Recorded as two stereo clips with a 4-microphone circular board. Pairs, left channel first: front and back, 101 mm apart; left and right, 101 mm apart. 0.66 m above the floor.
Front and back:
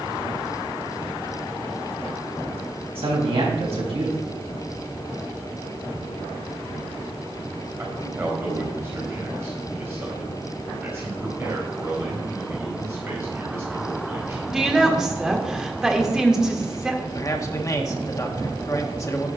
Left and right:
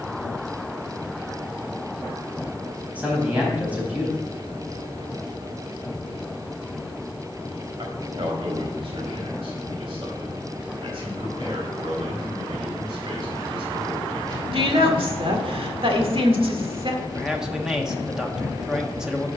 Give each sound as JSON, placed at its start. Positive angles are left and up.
{"t": 3.0, "sound": "a man speaking", "azimuth_deg": -165, "distance_m": 4.0}
{"t": 7.8, "sound": "a man speaking", "azimuth_deg": -115, "distance_m": 3.5}
{"t": 14.5, "sound": "a woman speaking", "azimuth_deg": -95, "distance_m": 1.7}
{"t": 17.1, "sound": "a man speaking", "azimuth_deg": -10, "distance_m": 1.3}